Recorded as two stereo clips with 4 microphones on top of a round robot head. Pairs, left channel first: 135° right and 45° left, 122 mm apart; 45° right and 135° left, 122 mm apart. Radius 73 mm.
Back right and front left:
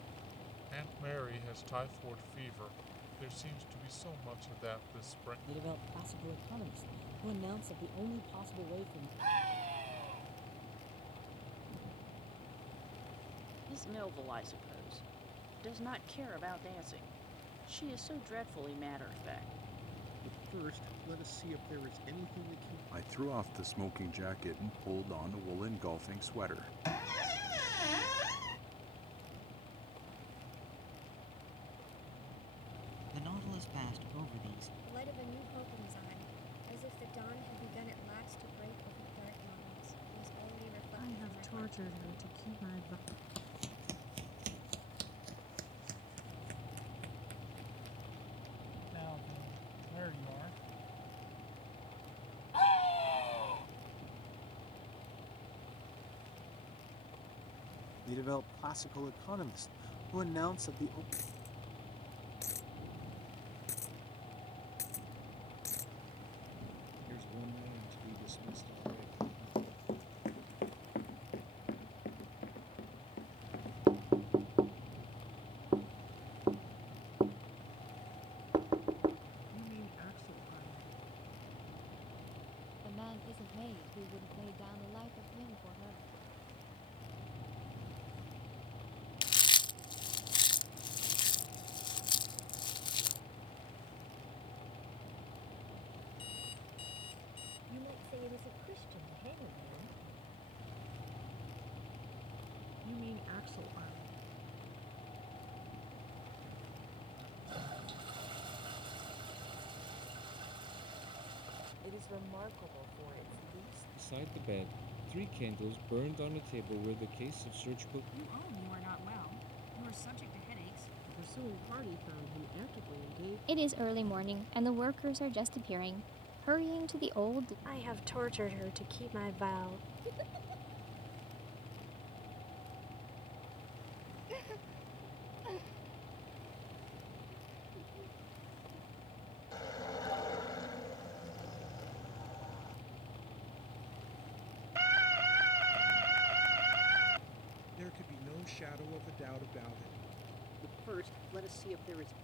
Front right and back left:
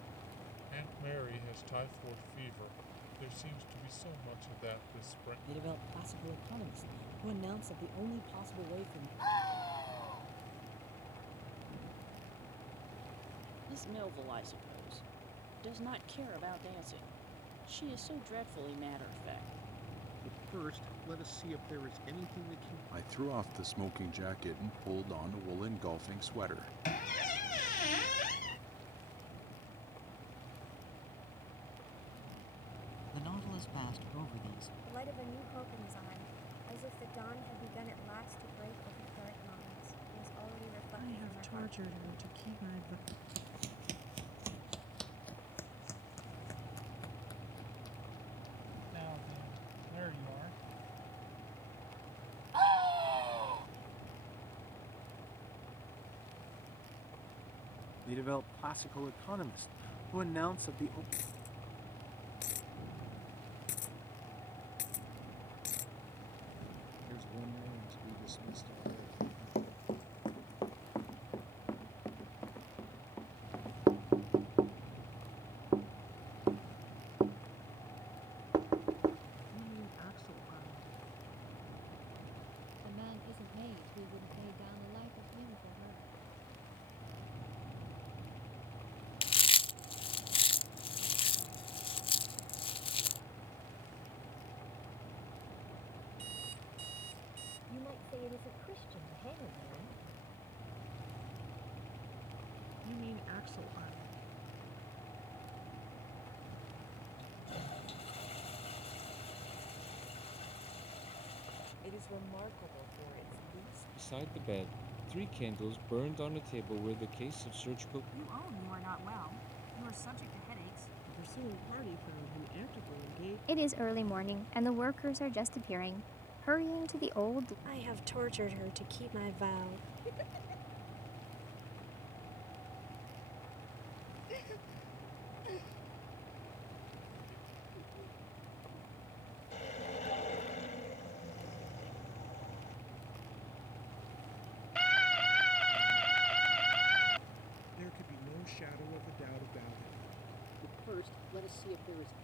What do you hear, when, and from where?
0.7 s a man speaking: 45° right
5.5 s a man speaking: 95° left
9.2 s a scream: 15° left
13.7 s a woman speaking: 125° left
20.2 s a man speaking: 50° left
22.9 s a man speaking: 95° left
26.8 s a squeak: 70° right
33.1 s a man speaking: 5° left
34.9 s a woman speaking: 120° right
41.0 s a woman speaking: 160° left
43.1 s footsteps: 155° left; by 49.9 s 10° left
48.9 s a man speaking: 175° left
52.5 s a scream: 175° right
58.1 s a man speaking: 115° right
61.1 s a dropped coin: 70° right
67.1 s a man speaking: 75° left
68.5 s running footsteps: 30° right; by 73.8 s 125° right
73.9 s knocking: 85° left
79.5 s a woman speaking: 105° right
82.8 s a woman speaking: 135° left
89.2 s chewing: 85° right
96.2 s an alarm clock: 175° left
97.7 s a woman speaking: 30° left
102.8 s a woman speaking: 90° left
107.2 s a toilet flushing: 5° right
111.8 s a woman speaking: 10° right
114.0 s a man speaking: 40° left
118.1 s a woman speaking: 155° right
121.1 s a woman speaking: 10° right
123.5 s a woman speaking: 15° left
127.7 s a woman speaking: 125° left
130.1 s a giggle: 15° right
134.3 s a gasp: 35° right
139.5 s a whoosh: 75° right
144.8 s a scream: 30° left
147.8 s a man speaking: 45° right
150.6 s a man speaking: 50° right